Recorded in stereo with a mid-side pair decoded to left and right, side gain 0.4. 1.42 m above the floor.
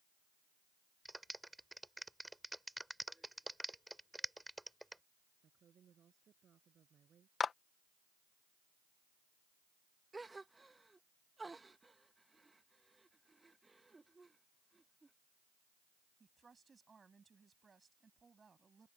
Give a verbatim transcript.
clothing was all stripped off above my waist. He thrust his arm into his breast and pulled out a little.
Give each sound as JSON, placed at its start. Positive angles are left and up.
{"t": 1.1, "sound": "a clap", "azimuth_deg": -10}
{"t": 5.4, "sound": "a woman speaking", "azimuth_deg": -55}
{"t": 7.4, "sound": "a clap", "azimuth_deg": 50}
{"t": 10.1, "sound": "a gasp", "azimuth_deg": -20}
{"t": 16.2, "sound": "a woman speaking", "azimuth_deg": -35}